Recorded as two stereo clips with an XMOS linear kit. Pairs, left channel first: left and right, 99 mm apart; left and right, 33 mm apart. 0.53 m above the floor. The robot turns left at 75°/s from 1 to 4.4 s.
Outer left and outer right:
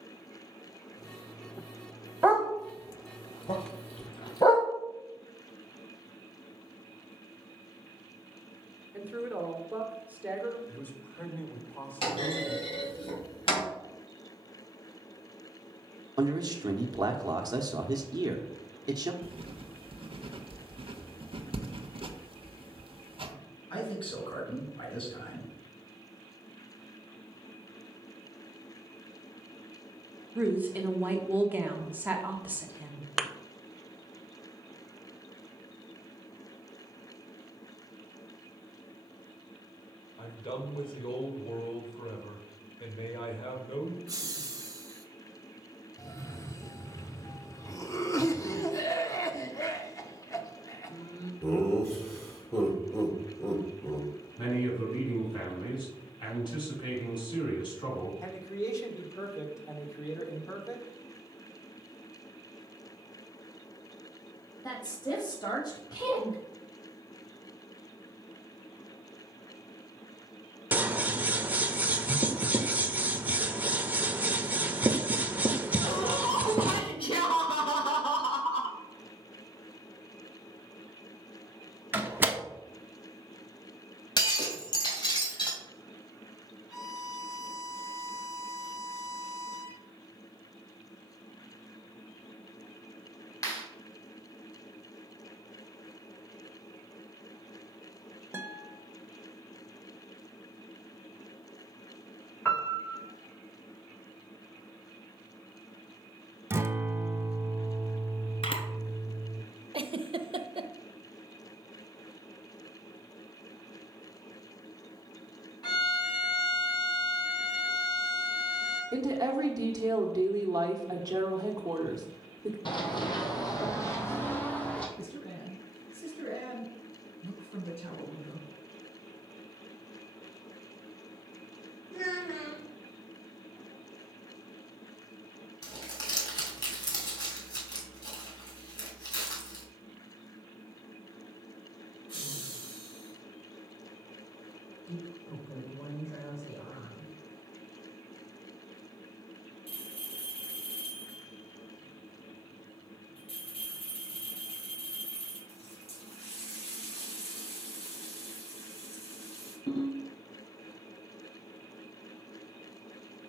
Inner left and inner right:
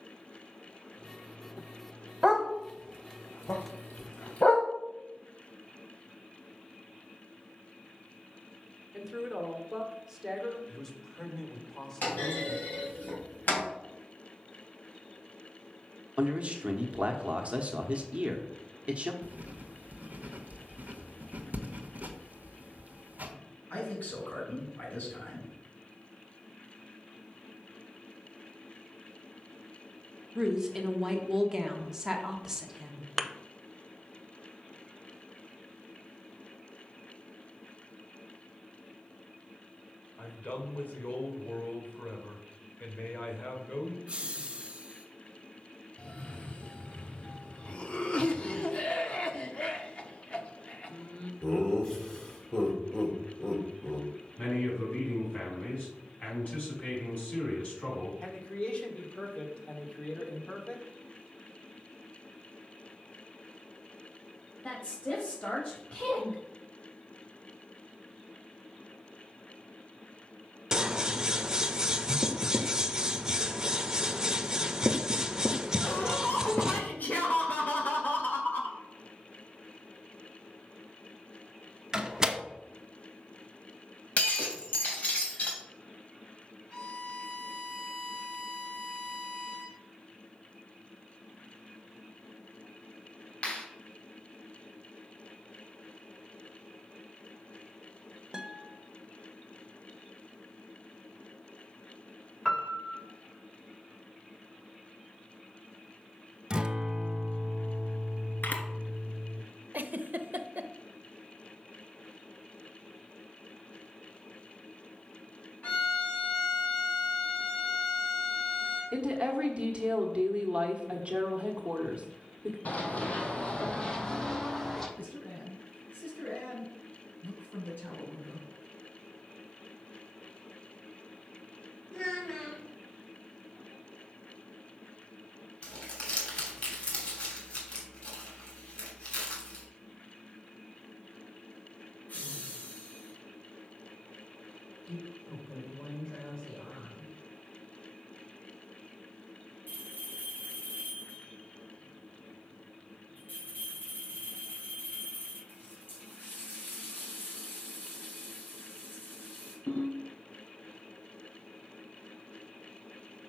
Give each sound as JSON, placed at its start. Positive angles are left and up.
{"t": 2.2, "sound": "a dog barking", "side_deg": -20, "distance_m": 1.2}
{"t": 8.9, "sound": "a woman speaking", "side_deg": -15, "distance_m": 1.4}
{"t": 10.7, "sound": "a man speaking", "side_deg": 15, "distance_m": 1.5}
{"t": 12.0, "sound": "a clunk", "side_deg": 65, "distance_m": 3.5}
{"t": 16.2, "sound": "a man speaking", "side_deg": -40, "distance_m": 1.1}
{"t": 19.2, "sound": "writing", "side_deg": -65, "distance_m": 0.9}
{"t": 23.7, "sound": "a man speaking", "side_deg": 60, "distance_m": 4.0}
{"t": 30.4, "sound": "a woman speaking", "side_deg": -20, "distance_m": 1.2}
{"t": 33.2, "sound": "a thud", "side_deg": -5, "distance_m": 0.5}
{"t": 40.2, "sound": "a man speaking", "side_deg": 60, "distance_m": 1.6}
{"t": 44.1, "sound": "laughter", "side_deg": -35, "distance_m": 1.0}
{"t": 46.0, "sound": "a cough", "side_deg": 35, "distance_m": 0.9}
{"t": 51.4, "sound": "laughter", "side_deg": 25, "distance_m": 2.5}
{"t": 54.4, "sound": "a man speaking", "side_deg": 50, "distance_m": 4.5}
{"t": 58.2, "sound": "a man speaking", "side_deg": 35, "distance_m": 1.6}
{"t": 64.6, "sound": "a woman speaking", "side_deg": 45, "distance_m": 3.5}
{"t": 70.7, "sound": "scissors", "side_deg": -15, "distance_m": 0.7}
{"t": 75.8, "sound": "laughter", "side_deg": 65, "distance_m": 1.8}
{"t": 81.9, "sound": "a door slam", "side_deg": -20, "distance_m": 0.8}
{"t": 84.2, "sound": "breaking glass", "side_deg": 50, "distance_m": 2.0}
{"t": 86.7, "sound": "a violin", "side_deg": 40, "distance_m": 4.0}
{"t": 93.4, "sound": "a clap", "side_deg": 35, "distance_m": 3.5}
{"t": 98.3, "sound": "a guitar", "side_deg": -20, "distance_m": 0.9}
{"t": 102.5, "sound": "a piano", "side_deg": 25, "distance_m": 2.0}
{"t": 106.5, "sound": "a guitar", "side_deg": -25, "distance_m": 0.6}
{"t": 108.4, "sound": "a camera shutter", "side_deg": 65, "distance_m": 1.3}
{"t": 109.7, "sound": "a giggle", "side_deg": -60, "distance_m": 0.5}
{"t": 115.6, "sound": "a violin", "side_deg": 45, "distance_m": 2.5}
{"t": 118.9, "sound": "a woman speaking", "side_deg": -35, "distance_m": 1.3}
{"t": 122.7, "sound": "running footsteps", "side_deg": 55, "distance_m": 1.5}
{"t": 125.0, "sound": "a man speaking", "side_deg": 80, "distance_m": 3.5}
{"t": 131.9, "sound": "a child speaking", "side_deg": 30, "distance_m": 3.5}
{"t": 135.6, "sound": "crumpling", "side_deg": 40, "distance_m": 3.0}
{"t": 142.1, "sound": "laughter", "side_deg": 60, "distance_m": 1.3}
{"t": 144.9, "sound": "a woman speaking", "side_deg": 30, "distance_m": 1.7}
{"t": 149.7, "sound": "a bell", "side_deg": 75, "distance_m": 2.5}
{"t": 155.5, "sound": "a running tap", "side_deg": 85, "distance_m": 4.5}
{"t": 159.7, "sound": "a ringtone", "side_deg": 75, "distance_m": 3.0}